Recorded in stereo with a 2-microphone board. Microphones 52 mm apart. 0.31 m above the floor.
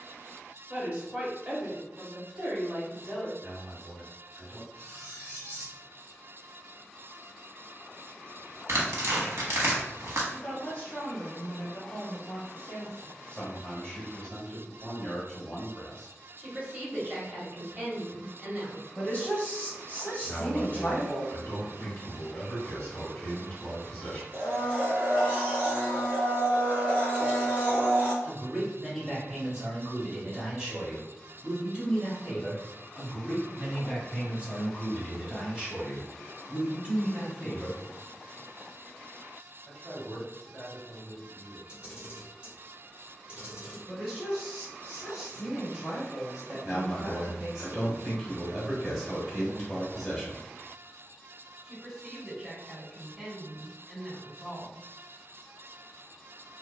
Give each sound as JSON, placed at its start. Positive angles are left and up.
{"t": 0.7, "sound": "a woman speaking", "side_deg": -30, "distance_m": 1.4}
{"t": 3.4, "sound": "a man speaking", "side_deg": -25, "distance_m": 1.7}
{"t": 4.8, "sound": "cutlery clinking", "side_deg": -60, "distance_m": 1.6}
{"t": 8.7, "sound": "tearing paper", "side_deg": -70, "distance_m": 0.8}
{"t": 10.3, "sound": "a woman speaking", "side_deg": 25, "distance_m": 1.0}
{"t": 13.3, "sound": "a man speaking", "side_deg": 20, "distance_m": 0.9}
{"t": 16.4, "sound": "a woman speaking", "side_deg": -30, "distance_m": 1.1}
{"t": 18.9, "sound": "a woman speaking", "side_deg": 25, "distance_m": 1.2}
{"t": 20.3, "sound": "a man speaking", "side_deg": 20, "distance_m": 1.3}
{"t": 24.3, "sound": "a blender", "side_deg": -35, "distance_m": 1.4}
{"t": 28.2, "sound": "a man speaking", "side_deg": -10, "distance_m": 1.3}
{"t": 33.0, "sound": "a man speaking", "side_deg": -20, "distance_m": 1.2}
{"t": 39.7, "sound": "a man speaking", "side_deg": 0, "distance_m": 1.3}
{"t": 41.7, "sound": "a camera shutter", "side_deg": -20, "distance_m": 1.6}
{"t": 43.9, "sound": "a woman speaking", "side_deg": -10, "distance_m": 1.0}
{"t": 46.6, "sound": "a man speaking", "side_deg": -5, "distance_m": 1.1}
{"t": 51.6, "sound": "a woman speaking", "side_deg": -20, "distance_m": 1.4}